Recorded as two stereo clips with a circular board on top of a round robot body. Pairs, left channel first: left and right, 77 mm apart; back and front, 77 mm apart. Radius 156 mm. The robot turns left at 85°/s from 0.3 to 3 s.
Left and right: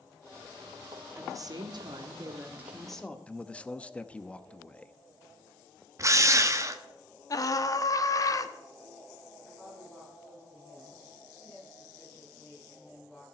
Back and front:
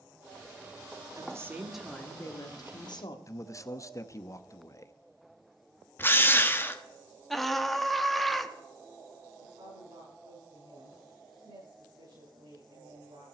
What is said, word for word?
At the same time, they left insult. And with a slow step, he walked away.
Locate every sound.
1.1 s a woman speaking: 35° right, 1.5 m; by 3.2 s 170° left, 1.5 m
3.3 s a man speaking: 160° left, 1.0 m
6.0 s a drill: 125° right, 1.3 m
7.3 s a scream: 90° left, 1.7 m
9.4 s a woman speaking: 10° left, 7.5 m